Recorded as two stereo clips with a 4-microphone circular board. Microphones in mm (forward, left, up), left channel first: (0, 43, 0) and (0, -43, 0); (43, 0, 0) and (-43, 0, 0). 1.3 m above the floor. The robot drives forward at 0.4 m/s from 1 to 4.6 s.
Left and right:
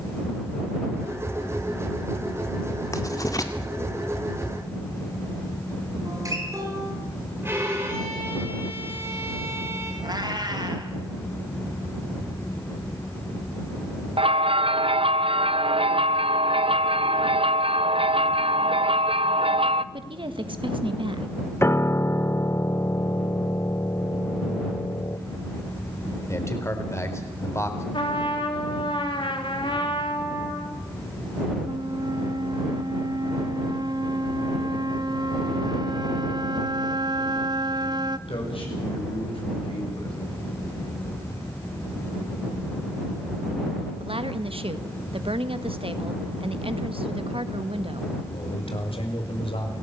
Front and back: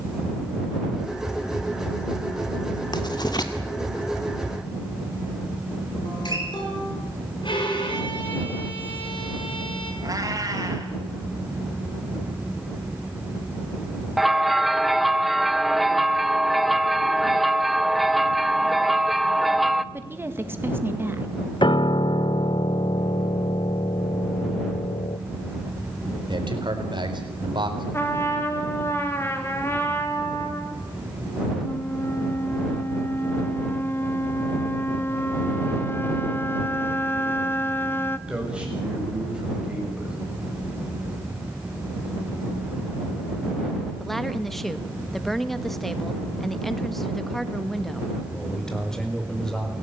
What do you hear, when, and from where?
2.9 s writing: 40° left, 2 m
6.0 s a guitar: 35° right, 7.5 m
7.4 s a violin: 25° right, 6.5 m
10.0 s a cat meowing: 130° right, 4 m
14.2 s a bell: 90° right, 0.8 m
19.9 s a woman speaking: 115° right, 1.7 m
21.6 s a piano: 30° left, 0.5 m
26.3 s a man speaking: 150° left, 4 m
27.9 s a trumpet: 65° left, 3.5 m
31.6 s a flute: 60° right, 0.8 m
38.3 s a man speaking: 100° left, 7.5 m
44.0 s a woman speaking: 85° right, 1.5 m
48.3 s a man speaking: 85° left, 4.5 m